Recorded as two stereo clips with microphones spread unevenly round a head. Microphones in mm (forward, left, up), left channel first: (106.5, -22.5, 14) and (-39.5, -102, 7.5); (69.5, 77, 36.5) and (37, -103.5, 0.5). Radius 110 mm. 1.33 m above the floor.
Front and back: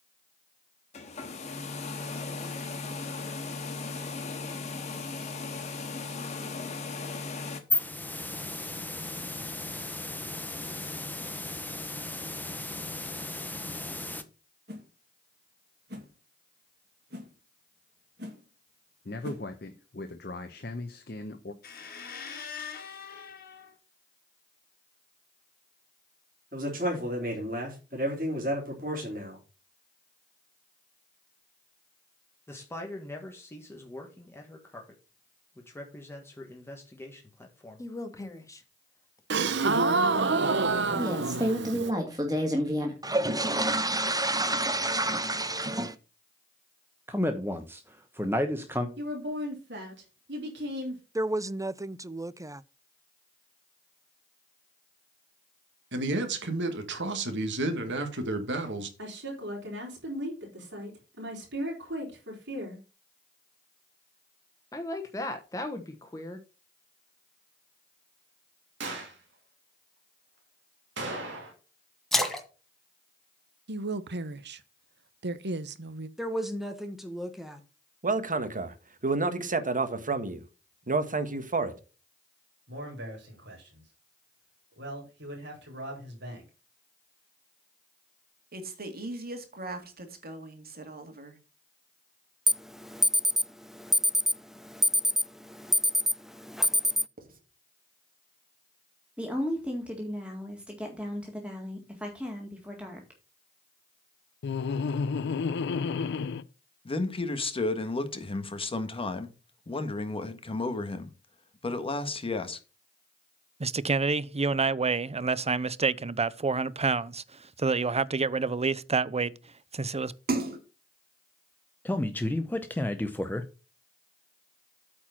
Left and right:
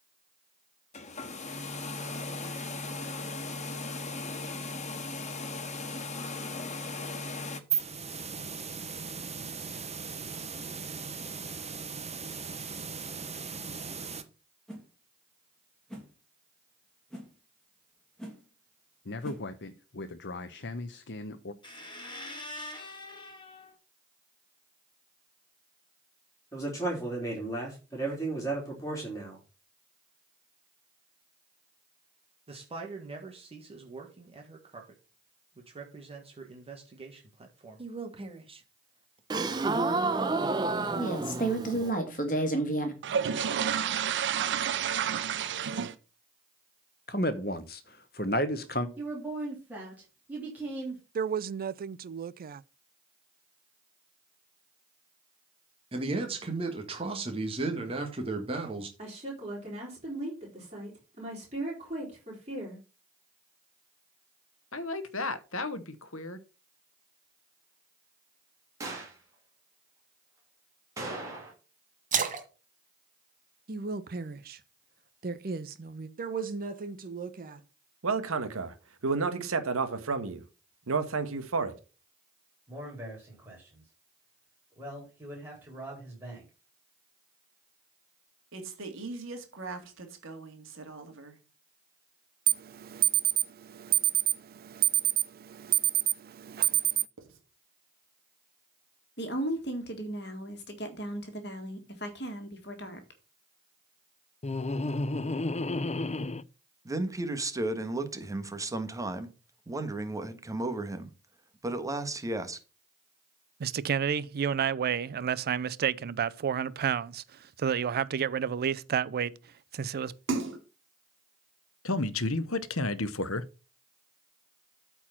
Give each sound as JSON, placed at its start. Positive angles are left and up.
{"t": 0.9, "sound": "a hair dryer", "azimuth_deg": 65, "distance_m": 1.0}
{"t": 7.7, "sound": "a hiss", "azimuth_deg": -50, "distance_m": 1.2}
{"t": 14.7, "sound": "a whoosh", "azimuth_deg": 170, "distance_m": 2.0}
{"t": 19.1, "sound": "a man speaking", "azimuth_deg": 70, "distance_m": 0.7}
{"t": 21.6, "sound": "a squeak", "azimuth_deg": 25, "distance_m": 2.5}
{"t": 26.5, "sound": "a man speaking", "azimuth_deg": 155, "distance_m": 3.5}
{"t": 32.5, "sound": "a man speaking", "azimuth_deg": -45, "distance_m": 1.8}
{"t": 37.8, "sound": "a woman speaking", "azimuth_deg": -40, "distance_m": 1.9}
{"t": 39.3, "sound": "a gasp", "azimuth_deg": -175, "distance_m": 0.5}
{"t": 41.0, "sound": "a woman speaking", "azimuth_deg": 135, "distance_m": 1.8}
{"t": 43.0, "sound": "a toilet flushing", "azimuth_deg": -85, "distance_m": 0.8}
{"t": 47.1, "sound": "a man speaking", "azimuth_deg": 130, "distance_m": 0.9}
{"t": 49.0, "sound": "a woman speaking", "azimuth_deg": 180, "distance_m": 3.0}
{"t": 51.1, "sound": "a woman speaking", "azimuth_deg": -80, "distance_m": 0.5}
{"t": 55.9, "sound": "a man speaking", "azimuth_deg": -165, "distance_m": 1.6}
{"t": 59.0, "sound": "a woman speaking", "azimuth_deg": -160, "distance_m": 4.0}
{"t": 64.7, "sound": "a woman speaking", "azimuth_deg": 105, "distance_m": 1.0}
{"t": 68.8, "sound": "a gunshot", "azimuth_deg": -175, "distance_m": 2.5}
{"t": 72.1, "sound": "a splash", "azimuth_deg": -55, "distance_m": 1.9}
{"t": 73.7, "sound": "a woman speaking", "azimuth_deg": -145, "distance_m": 0.8}
{"t": 76.2, "sound": "a woman speaking", "azimuth_deg": -65, "distance_m": 1.2}
{"t": 78.0, "sound": "a man speaking", "azimuth_deg": -115, "distance_m": 1.3}
{"t": 82.7, "sound": "a man speaking", "azimuth_deg": 180, "distance_m": 4.0}
{"t": 88.5, "sound": "a woman speaking", "azimuth_deg": -125, "distance_m": 2.0}
{"t": 92.5, "sound": "an alarm", "azimuth_deg": -65, "distance_m": 0.5}
{"t": 97.2, "sound": "writing", "azimuth_deg": -120, "distance_m": 1.6}
{"t": 99.2, "sound": "a woman speaking", "azimuth_deg": 125, "distance_m": 1.7}
{"t": 104.4, "sound": "laughter", "azimuth_deg": 25, "distance_m": 0.5}
{"t": 106.8, "sound": "a man speaking", "azimuth_deg": -25, "distance_m": 1.5}
{"t": 113.6, "sound": "a man speaking", "azimuth_deg": -105, "distance_m": 0.6}
{"t": 120.3, "sound": "a splash", "azimuth_deg": -140, "distance_m": 1.4}
{"t": 121.8, "sound": "a man speaking", "azimuth_deg": 110, "distance_m": 0.6}